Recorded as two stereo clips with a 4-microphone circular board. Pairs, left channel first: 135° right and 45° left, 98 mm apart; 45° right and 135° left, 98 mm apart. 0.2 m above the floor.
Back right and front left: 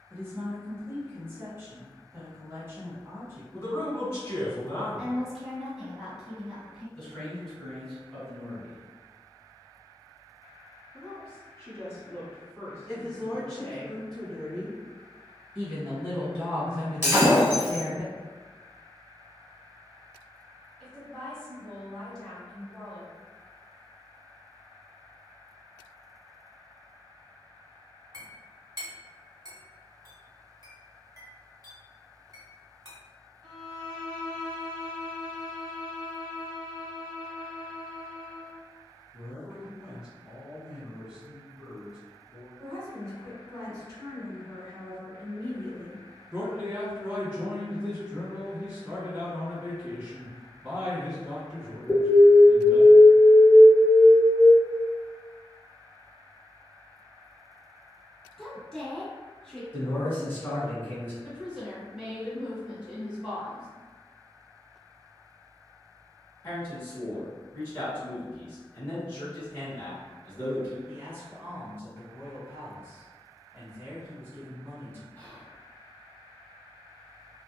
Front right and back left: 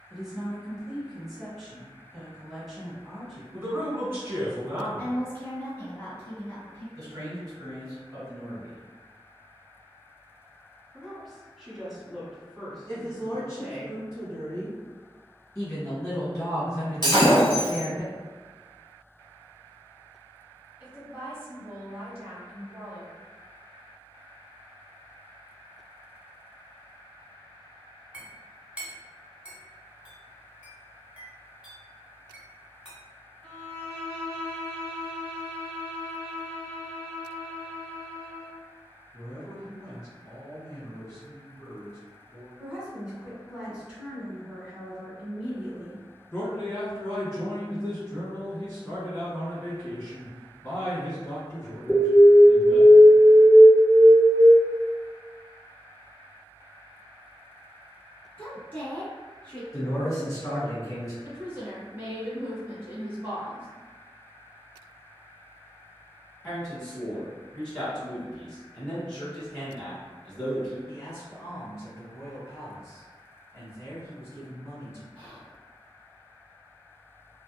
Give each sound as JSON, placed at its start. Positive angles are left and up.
{"t": 0.1, "sound": "a woman speaking", "azimuth_deg": 50, "distance_m": 1.2}
{"t": 3.5, "sound": "a man speaking", "azimuth_deg": -175, "distance_m": 1.6}
{"t": 5.0, "sound": "a woman speaking", "azimuth_deg": -35, "distance_m": 1.1}
{"t": 7.0, "sound": "a man speaking", "azimuth_deg": 145, "distance_m": 1.3}
{"t": 10.9, "sound": "a woman speaking", "azimuth_deg": -140, "distance_m": 1.4}
{"t": 12.9, "sound": "a woman speaking", "azimuth_deg": -55, "distance_m": 1.5}
{"t": 15.6, "sound": "a woman speaking", "azimuth_deg": -25, "distance_m": 1.8}
{"t": 17.0, "sound": "breaking glass", "azimuth_deg": -15, "distance_m": 1.4}
{"t": 20.8, "sound": "a woman speaking", "azimuth_deg": 150, "distance_m": 1.6}
{"t": 28.1, "sound": "a clink", "azimuth_deg": 65, "distance_m": 1.0}
{"t": 33.4, "sound": "a violin", "azimuth_deg": 20, "distance_m": 0.9}
{"t": 39.1, "sound": "a man speaking", "azimuth_deg": -35, "distance_m": 1.4}
{"t": 42.6, "sound": "a woman speaking", "azimuth_deg": 65, "distance_m": 1.4}
{"t": 46.3, "sound": "a man speaking", "azimuth_deg": -15, "distance_m": 1.9}
{"t": 51.9, "sound": "an alarm", "azimuth_deg": -175, "distance_m": 1.9}
{"t": 58.4, "sound": "a woman speaking", "azimuth_deg": -60, "distance_m": 1.0}
{"t": 59.7, "sound": "a man speaking", "azimuth_deg": -75, "distance_m": 1.5}
{"t": 61.2, "sound": "a woman speaking", "azimuth_deg": 115, "distance_m": 1.3}
{"t": 66.4, "sound": "a man speaking", "azimuth_deg": -110, "distance_m": 1.2}
{"t": 70.9, "sound": "a man speaking", "azimuth_deg": -10, "distance_m": 1.5}
{"t": 75.2, "sound": "whispering", "azimuth_deg": -90, "distance_m": 1.1}